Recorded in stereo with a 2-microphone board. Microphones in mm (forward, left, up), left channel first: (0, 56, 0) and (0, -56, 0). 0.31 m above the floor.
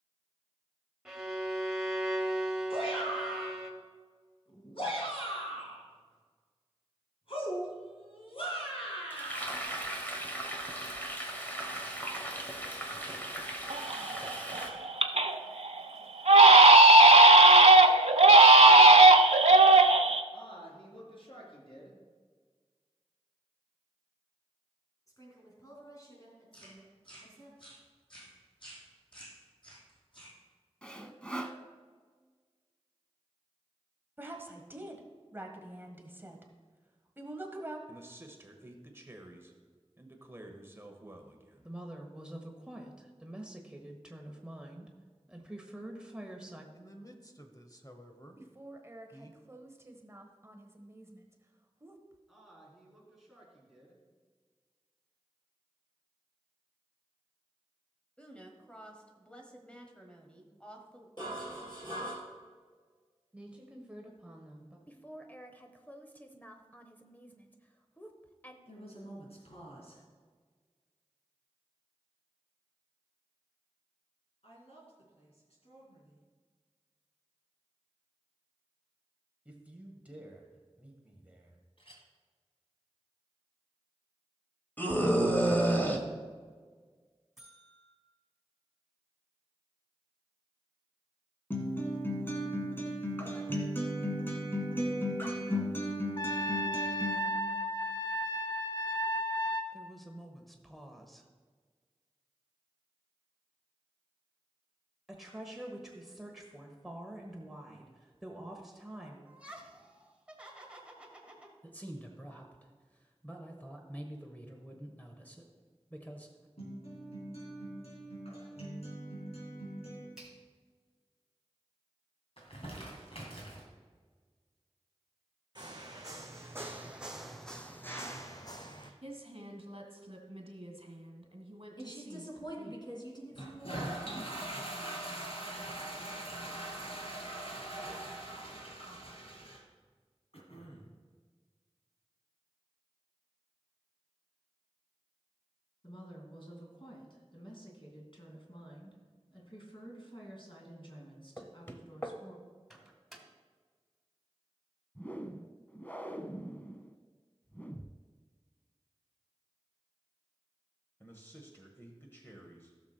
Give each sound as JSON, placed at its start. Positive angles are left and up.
{"t": 1.1, "sound": "a violin", "side_deg": -5, "distance_m": 1.5}
{"t": 2.7, "sound": "a shout", "side_deg": 55, "distance_m": 3.5}
{"t": 9.1, "sound": "frying", "side_deg": 15, "distance_m": 1.6}
{"t": 13.7, "sound": "a baby crying", "side_deg": -80, "distance_m": 0.8}
{"t": 20.3, "sound": "a man speaking", "side_deg": 50, "distance_m": 4.0}
{"t": 25.1, "sound": "a woman speaking", "side_deg": 30, "distance_m": 3.5}
{"t": 26.5, "sound": "chewing", "side_deg": 50, "distance_m": 4.0}
{"t": 30.8, "sound": "sawing", "side_deg": 10, "distance_m": 0.8}
{"t": 34.2, "sound": "a woman speaking", "side_deg": -20, "distance_m": 1.5}
{"t": 37.9, "sound": "a man speaking", "side_deg": -20, "distance_m": 1.2}
{"t": 41.6, "sound": "a woman speaking", "side_deg": -10, "distance_m": 1.2}
{"t": 46.7, "sound": "a man speaking", "side_deg": 35, "distance_m": 1.0}
{"t": 48.4, "sound": "a woman speaking", "side_deg": -25, "distance_m": 1.1}
{"t": 52.3, "sound": "a man speaking", "side_deg": 0, "distance_m": 4.5}
{"t": 58.2, "sound": "a woman speaking", "side_deg": 10, "distance_m": 1.4}
{"t": 61.2, "sound": "dishes clattering", "side_deg": 45, "distance_m": 4.5}
{"t": 63.3, "sound": "a woman speaking", "side_deg": -10, "distance_m": 1.2}
{"t": 64.9, "sound": "a woman speaking", "side_deg": 15, "distance_m": 0.9}
{"t": 68.7, "sound": "a woman speaking", "side_deg": 65, "distance_m": 3.0}
{"t": 74.4, "sound": "a woman speaking", "side_deg": 65, "distance_m": 4.0}
{"t": 79.5, "sound": "a man speaking", "side_deg": -15, "distance_m": 1.9}
{"t": 81.8, "sound": "a clink", "side_deg": 55, "distance_m": 1.5}
{"t": 84.8, "sound": "a scream", "side_deg": 20, "distance_m": 1.8}
{"t": 87.4, "sound": "a buzzer", "side_deg": 0, "distance_m": 5.0}
{"t": 91.5, "sound": "a guitar", "side_deg": 20, "distance_m": 1.8}
{"t": 96.2, "sound": "a trumpet", "side_deg": 40, "distance_m": 0.9}
{"t": 99.7, "sound": "a woman speaking", "side_deg": 0, "distance_m": 1.2}
{"t": 105.1, "sound": "a woman speaking", "side_deg": 0, "distance_m": 1.3}
{"t": 109.3, "sound": "laughter", "side_deg": -10, "distance_m": 1.8}
{"t": 111.6, "sound": "a man speaking", "side_deg": 15, "distance_m": 1.0}
{"t": 116.6, "sound": "a guitar", "side_deg": 65, "distance_m": 4.0}
{"t": 120.2, "sound": "a finger snap", "side_deg": -5, "distance_m": 3.5}
{"t": 122.4, "sound": "crumpling", "side_deg": 60, "distance_m": 2.5}
{"t": 125.5, "sound": "footsteps", "side_deg": -40, "distance_m": 1.6}
{"t": 129.0, "sound": "a woman speaking", "side_deg": -60, "distance_m": 2.0}
{"t": 131.8, "sound": "a woman speaking", "side_deg": 40, "distance_m": 2.5}
{"t": 133.3, "sound": "a toilet flushing", "side_deg": 60, "distance_m": 2.0}
{"t": 140.3, "sound": "throat clearing", "side_deg": 65, "distance_m": 1.9}
{"t": 145.8, "sound": "a woman speaking", "side_deg": 50, "distance_m": 2.5}
{"t": 151.4, "sound": "knocking", "side_deg": 20, "distance_m": 0.8}
{"t": 152.7, "sound": "a microwave", "side_deg": 0, "distance_m": 1.7}
{"t": 154.9, "sound": "a whoosh", "side_deg": 15, "distance_m": 0.6}
{"t": 161.0, "sound": "a man speaking", "side_deg": 20, "distance_m": 1.1}